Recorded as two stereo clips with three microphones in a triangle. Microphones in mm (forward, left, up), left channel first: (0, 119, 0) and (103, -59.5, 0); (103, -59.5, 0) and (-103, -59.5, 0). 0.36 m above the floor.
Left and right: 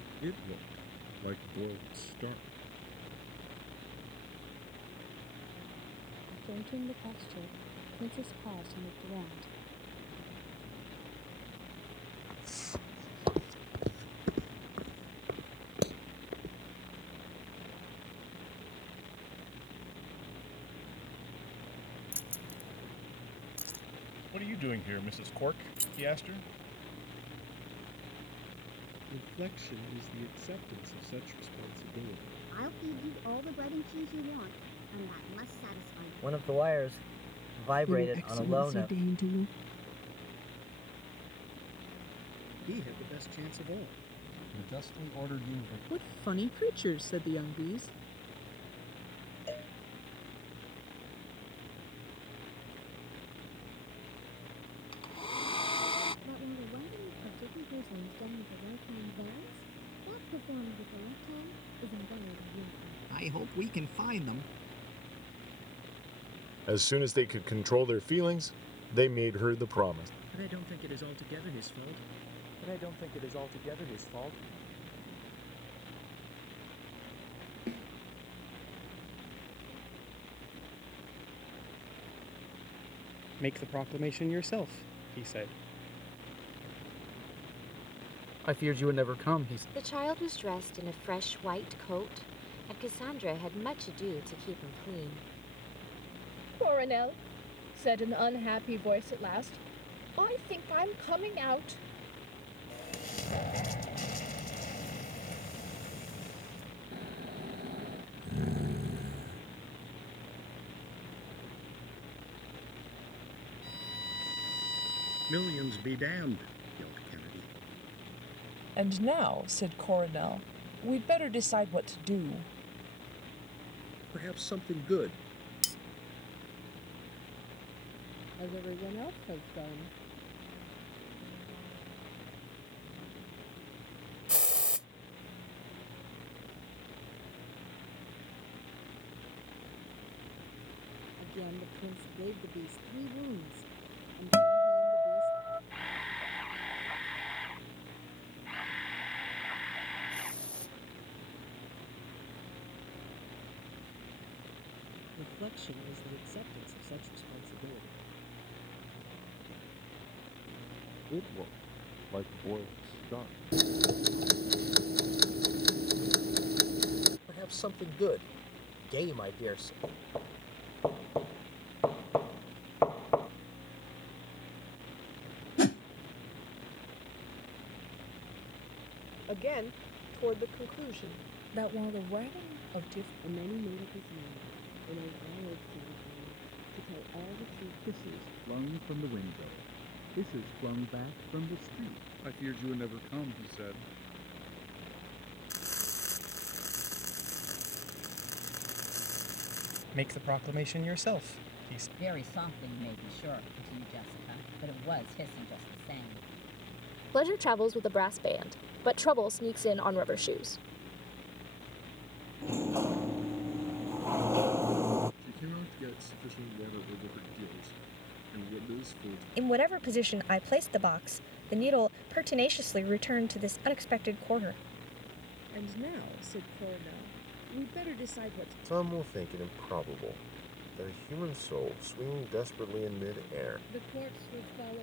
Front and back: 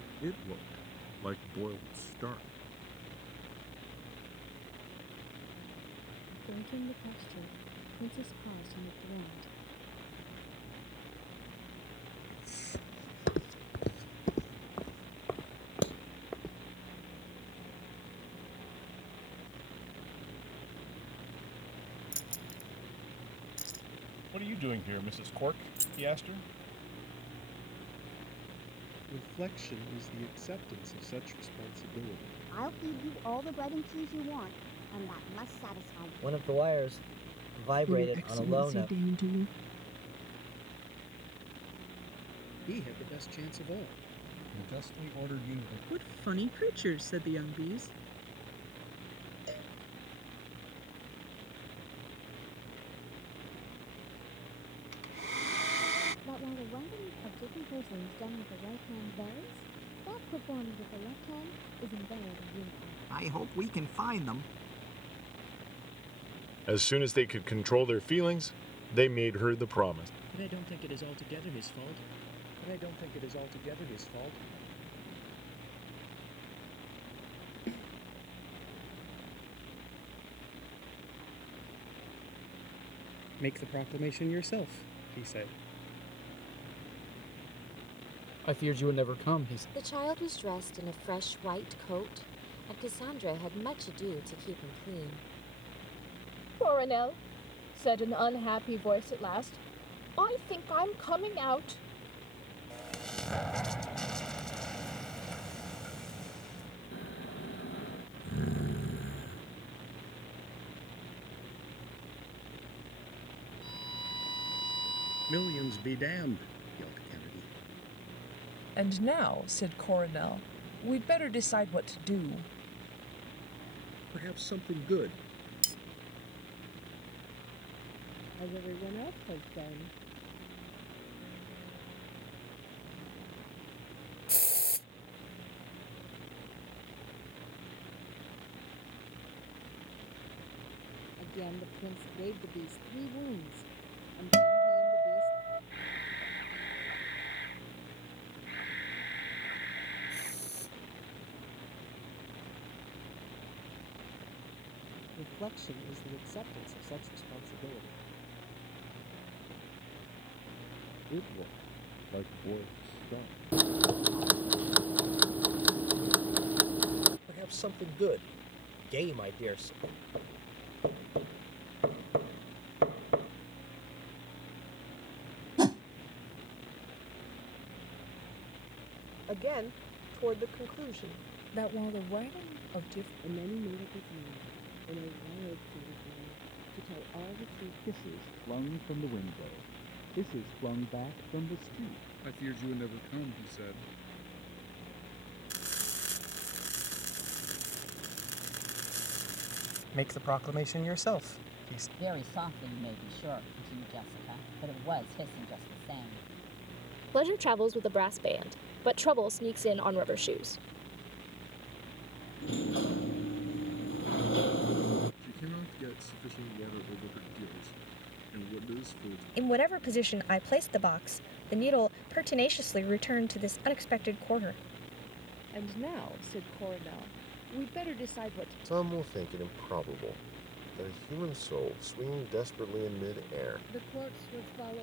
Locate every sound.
0.2 s a man speaking: 75° right; by 2.5 s 110° right
6.3 s a woman speaking: 5° left
12.3 s footsteps: 35° left; by 16.6 s 90° right
15.8 s a clap: 25° right
22.1 s keys jangling: 20° left
24.3 s a man speaking: 140° left
25.8 s keys jangling: 70° right
29.1 s a man speaking: 90° right
32.5 s a woman speaking: 75° right
36.2 s a man speaking: 135° right
37.9 s a woman speaking: 160° left
42.7 s a man speaking: 40° right
44.5 s a man speaking: 175° right
45.9 s a woman speaking: 175° right
49.5 s a cowbell: 160° right
54.9 s a hair dryer: straight behind
56.2 s a woman speaking: 75° right
63.1 s a man speaking: 105° right
66.7 s a man speaking: 75° right
70.3 s a man speaking: 50° right
72.6 s a man speaking: 40° left
77.7 s a snare drum: 25° right
83.4 s a man speaking: 35° left
88.4 s a man speaking: 15° left
89.8 s a woman speaking: 40° left
96.6 s a woman speaking: 55° right
102.7 s an explosion: 85° left
106.9 s snoring: 20° right
113.6 s a violin: 65° right
115.3 s a man speaking: 40° right
118.8 s a woman speaking: 15° right
124.1 s a man speaking: 150° right
125.6 s cutlery clinking: 150° right
128.4 s a woman speaking: 50° left
134.3 s a hiss: 25° left
141.2 s a woman speaking: 45° right
144.3 s a guitar: 135° right
145.7 s a camera shutter: 30° left
150.1 s a hiss: 35° left
155.2 s a man speaking: 75° right
161.1 s a man speaking: 35° left
163.5 s ticking: 100° right
167.3 s a man speaking: 170° left
169.8 s knocking: 165° right
175.6 s a whoosh: 115° left
179.3 s a woman speaking: 135° left
181.5 s a woman speaking: 30° right
183.2 s a woman speaking: 115° right
187.9 s a man speaking: 50° right
192.2 s a man speaking: 25° left
195.5 s frying: 165° right
199.9 s a man speaking: 70° right
202.0 s a woman speaking: 115° left
207.1 s a woman speaking: 165° left
212.4 s a sliding door: 15° left
215.2 s a man speaking: 30° right
219.4 s a woman speaking: 30° right
225.5 s a woman speaking: 85° right
228.7 s a man speaking: 125° right
233.7 s a woman speaking: 70° left